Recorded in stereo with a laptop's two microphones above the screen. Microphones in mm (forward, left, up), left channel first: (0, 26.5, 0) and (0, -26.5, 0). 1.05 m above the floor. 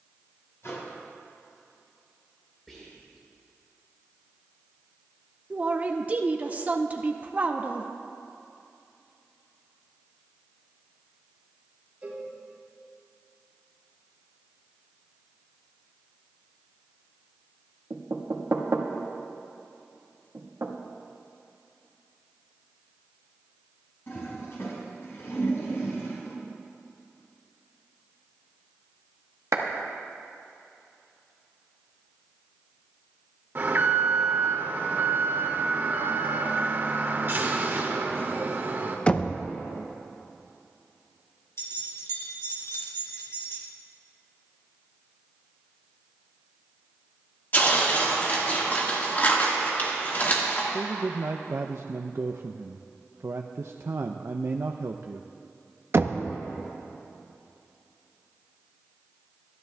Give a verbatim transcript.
You are indeed a son to be proud of. Pray the good knight bade his men go from him, for at this time I may not help you.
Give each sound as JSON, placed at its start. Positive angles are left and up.
{"t": 0.6, "sound": "a microwave", "side_deg": 55, "distance_m": 5.5}
{"t": 2.7, "sound": "whispering", "side_deg": 0, "distance_m": 3.5}
{"t": 5.5, "sound": "a man speaking", "side_deg": -30, "distance_m": 0.6}
{"t": 12.0, "sound": "a cowbell", "side_deg": -30, "distance_m": 3.0}
{"t": 17.9, "sound": "knocking", "side_deg": -65, "distance_m": 1.5}
{"t": 24.1, "sound": "a toilet flushing", "side_deg": 55, "distance_m": 5.0}
{"t": 29.5, "sound": "a clap", "side_deg": -70, "distance_m": 1.2}
{"t": 33.5, "sound": "an alarm", "side_deg": -45, "distance_m": 1.5}
{"t": 39.1, "sound": "knocking", "side_deg": 20, "distance_m": 0.5}
{"t": 41.6, "sound": "keys jangling", "side_deg": 60, "distance_m": 2.5}
{"t": 47.5, "sound": "tearing paper", "side_deg": 35, "distance_m": 1.6}
{"t": 50.7, "sound": "a man speaking", "side_deg": -55, "distance_m": 0.5}
{"t": 55.9, "sound": "knocking", "side_deg": -50, "distance_m": 0.8}